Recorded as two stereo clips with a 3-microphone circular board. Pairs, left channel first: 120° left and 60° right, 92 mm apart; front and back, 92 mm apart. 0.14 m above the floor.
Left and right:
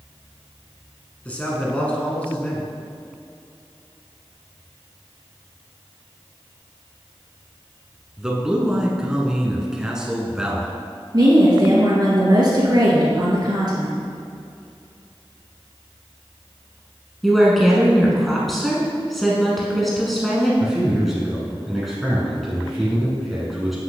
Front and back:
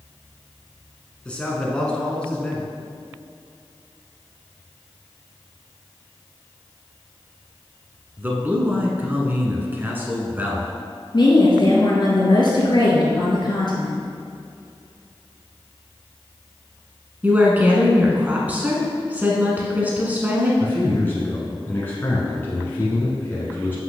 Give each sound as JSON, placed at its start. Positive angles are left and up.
{"t": 1.2, "sound": "a man speaking", "azimuth_deg": 60, "distance_m": 1.5}
{"t": 8.2, "sound": "a man speaking", "azimuth_deg": -135, "distance_m": 1.1}
{"t": 11.1, "sound": "a woman speaking", "azimuth_deg": -25, "distance_m": 2.5}
{"t": 17.2, "sound": "a woman speaking", "azimuth_deg": -155, "distance_m": 1.1}
{"t": 20.6, "sound": "a man speaking", "azimuth_deg": 25, "distance_m": 1.5}